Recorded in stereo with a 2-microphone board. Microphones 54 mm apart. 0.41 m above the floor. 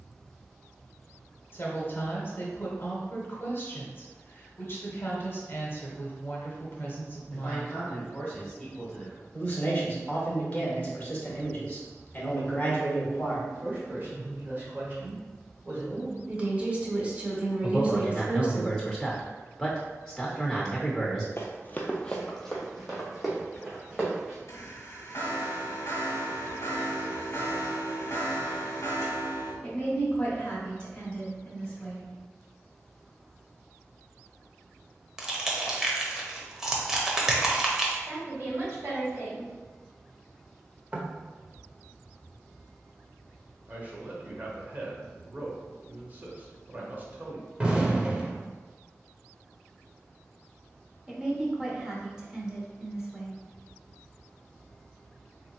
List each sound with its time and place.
1.5 s a woman speaking: 40° left (ahead or behind), 1.0 m
7.3 s a man speaking: 15° left (ahead or behind), 1.9 m
9.3 s a man speaking: 25° left (ahead or behind), 1.2 m
13.5 s a man speaking: 35° right (ahead or behind), 1.6 m
16.3 s a woman speaking: 25° right (ahead or behind), 0.9 m
17.6 s a man speaking: 5° left (ahead or behind), 0.8 m
21.4 s running footsteps: 55° left (ahead or behind), 0.6 m; by 24.4 s 10° right (ahead or behind), 2.5 m
24.5 s a chime: 55° left (ahead or behind), 1.4 m
29.6 s a woman speaking: 15° left (ahead or behind), 1.5 m
35.2 s crushing: 10° right (ahead or behind), 0.7 m
38.1 s a woman speaking: 45° right (ahead or behind), 1.9 m
40.9 s knocking: 30° right (ahead or behind), 0.6 m
43.7 s a man speaking: 35° right (ahead or behind), 1.0 m
47.6 s an explosion: 20° right (ahead or behind), 0.7 m
51.1 s a woman speaking: 15° right (ahead or behind), 0.9 m